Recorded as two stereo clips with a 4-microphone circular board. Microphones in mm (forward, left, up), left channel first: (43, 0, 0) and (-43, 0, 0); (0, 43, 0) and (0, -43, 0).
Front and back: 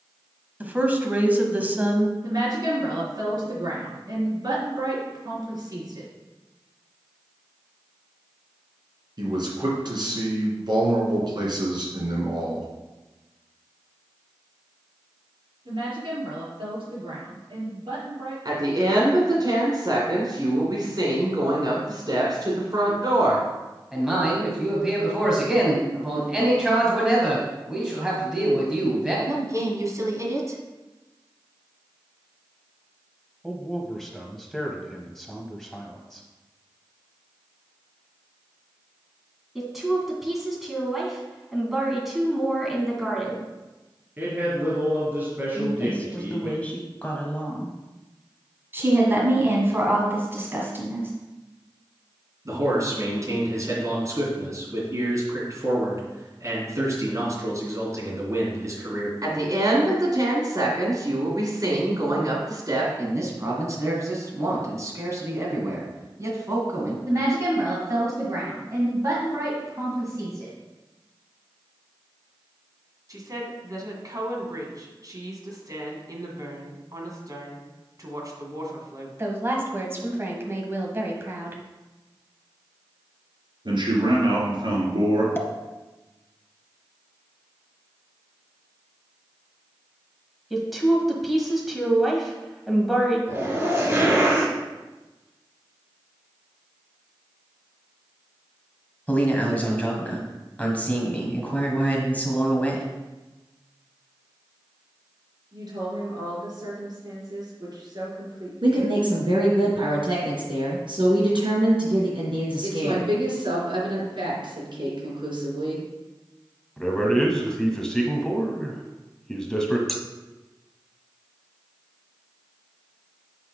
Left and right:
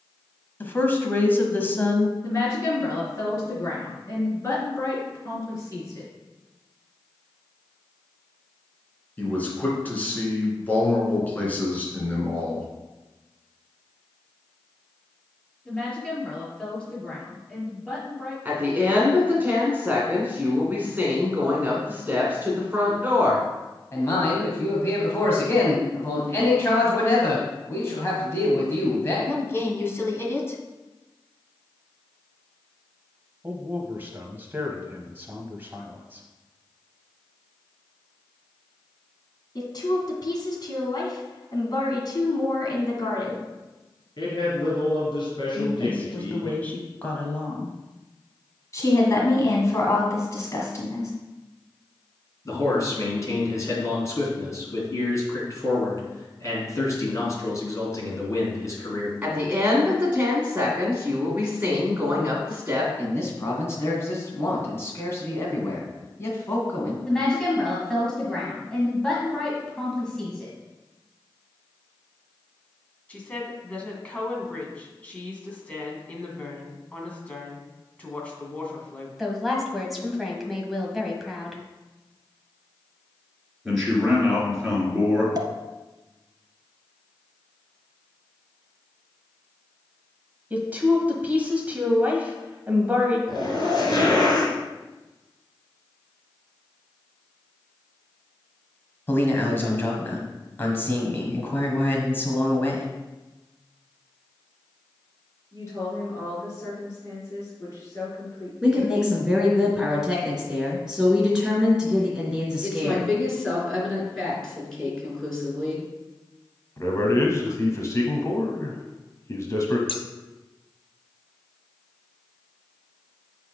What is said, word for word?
The first rays of the sun. The magic umbrella fell to the ground, and Button-Bright promptly seized it. He was quick to see vulnerable places in them all. The magic umbrella fell to the ground, and Button-Bright. At the end of the ten seconds, you will be seen going up the steps to the front door. And mind, if you appear before us again, upon any charge whatever, we shall have to deal with you very... No game, you silly idiot. Old Wolverstone stared at him in somber silence. Give two of the pieces to your wife, and bury two more in the garden. It had little of the special and this dignity. Was the way she got along. She had let me in for all this disgustingness. The horse maintained his headlong swiftness, with ears pricked forward, and thirsty nostrils exulting in the wind his career. At the end of the ten seconds, you will be seen going up the steps. In this province there exists want and scarcity everywhere, yet folk going... The magic umbrella fell to the ground, and Button-Bright promptly seized it. She said that at Cowan Bridge she used to stand in the burn on a stone to watch the water flow. Those last words from Frank made Will very proud. Then she ran out and found Gore. Give two of the pieces to your wife and bury... Helena Alexandrovna, on seeing me, inquired why I had been so long away. You told him all the circumstances which so completely... We could make some very good pyrotechnics there, so we determined to give the Indians a scare. It's my biggest self-evident fact, said Kate conclusively. Whatever it is the thief is seeking for, he is desperate.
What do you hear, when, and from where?
0.6 s a woman speaking: 130° left, 1.2 m
2.2 s a woman speaking: 145° left, 3.5 m
9.2 s a man speaking: 160° left, 2.5 m
15.7 s a woman speaking: 170° left, 4 m
18.4 s a woman speaking: 155° right, 1.9 m
23.9 s a man speaking: 105° left, 1.6 m
29.3 s a woman speaking: 140° left, 1.8 m
33.4 s a man speaking: 80° right, 1.0 m
39.5 s a woman speaking: 90° left, 2 m
44.2 s a man speaking: 115° left, 3 m
45.5 s a woman speaking: 50° left, 1.1 m
48.7 s a woman speaking: 125° left, 1.6 m
52.5 s a man speaking: 135° left, 3 m
59.2 s a woman speaking: 160° right, 1.9 m
63.0 s a man speaking: 140° left, 2.5 m
67.0 s a woman speaking: 170° left, 1.8 m
73.1 s a woman speaking: 160° left, 2 m
79.2 s a woman speaking: straight behind, 1.5 m
83.7 s a man speaking: straight behind, 2.5 m
85.3 s a pop: 60° right, 0.9 m
90.5 s a woman speaking: 95° right, 1.5 m
93.3 s a zipper: 125° left, 2.5 m
99.1 s a man speaking: 55° left, 1.6 m
105.5 s a woman speaking: 145° left, 4 m
108.6 s a woman speaking: 175° right, 4 m
112.6 s a woman speaking: 175° left, 3.5 m
116.8 s a man speaking: 75° left, 1.2 m
119.9 s scissors: 85° left, 1.0 m